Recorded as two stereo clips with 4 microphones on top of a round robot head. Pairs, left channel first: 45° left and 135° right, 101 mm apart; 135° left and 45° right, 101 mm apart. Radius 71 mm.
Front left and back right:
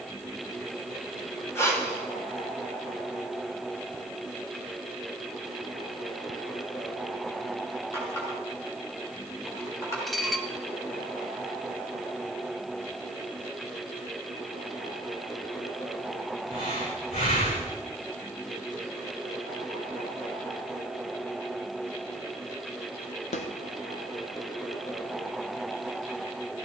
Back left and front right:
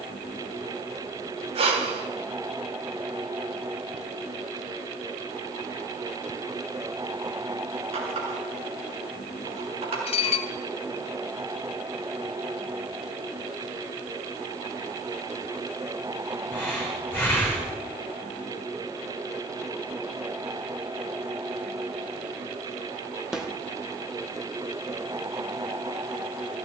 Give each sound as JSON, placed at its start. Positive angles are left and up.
{"t": 1.6, "sound": "breathing", "azimuth_deg": -20, "distance_m": 2.5}
{"t": 7.9, "sound": "a running tap", "azimuth_deg": -15, "distance_m": 7.0}
{"t": 10.1, "sound": "dishes clattering", "azimuth_deg": 135, "distance_m": 1.1}
{"t": 16.5, "sound": "breathing", "azimuth_deg": 65, "distance_m": 8.5}
{"t": 23.3, "sound": "a snare drum", "azimuth_deg": 35, "distance_m": 1.1}